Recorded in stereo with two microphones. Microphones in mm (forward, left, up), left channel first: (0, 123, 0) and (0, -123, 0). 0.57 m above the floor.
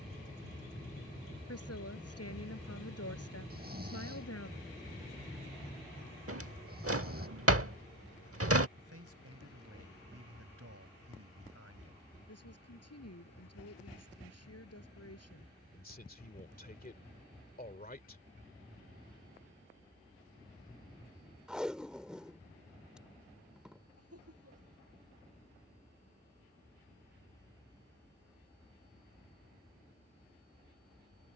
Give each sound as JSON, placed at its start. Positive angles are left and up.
{"t": 1.5, "sound": "a woman speaking", "side_deg": 75}
{"t": 3.5, "sound": "snoring", "side_deg": -40}
{"t": 6.3, "sound": "a drawer", "side_deg": -65}
{"t": 8.8, "sound": "a man speaking", "side_deg": -75}
{"t": 12.3, "sound": "a woman speaking", "side_deg": 85}
{"t": 15.7, "sound": "a man speaking", "side_deg": 35}
{"t": 21.5, "sound": "tape being pulled", "side_deg": -5}
{"t": 24.0, "sound": "laughter", "side_deg": -75}